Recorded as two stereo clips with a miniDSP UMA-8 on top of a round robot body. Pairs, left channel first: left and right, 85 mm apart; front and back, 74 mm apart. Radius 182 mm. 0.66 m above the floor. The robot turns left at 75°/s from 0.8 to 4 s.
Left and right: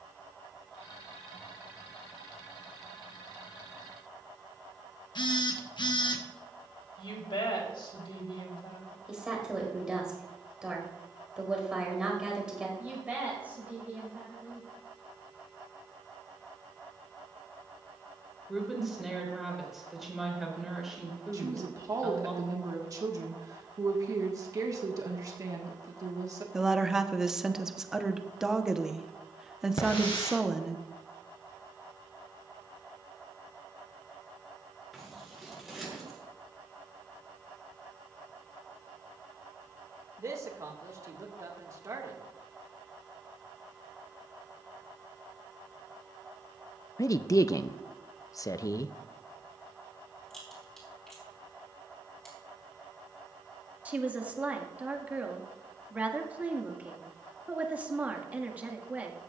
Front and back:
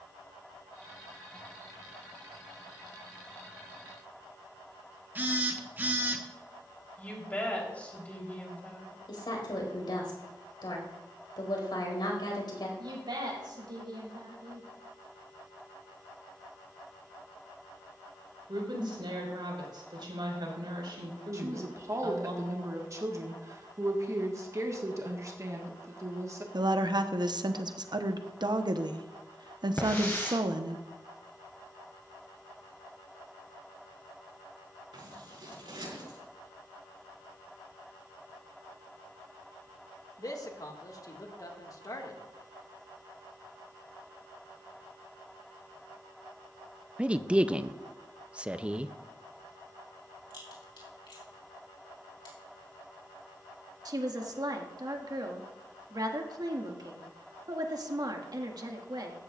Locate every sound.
5.2 s a phone buzzing: 115° left, 1.3 m
7.0 s a woman speaking: 70° left, 4 m
9.1 s a woman speaking: 10° right, 4.5 m
12.8 s a woman speaking: 165° right, 6.5 m
18.5 s a woman speaking: 175° right, 5 m
21.3 s a woman speaking: 135° right, 1.7 m
26.5 s a woman speaking: 175° right, 1.2 m
29.8 s a hiss: 60° left, 2.5 m
34.9 s scissors: straight behind, 6 m
40.2 s a man speaking: 35° right, 2 m
47.0 s a man speaking: 110° left, 0.8 m
50.3 s a crack: 5° left, 4.5 m
53.9 s a woman speaking: 160° right, 2 m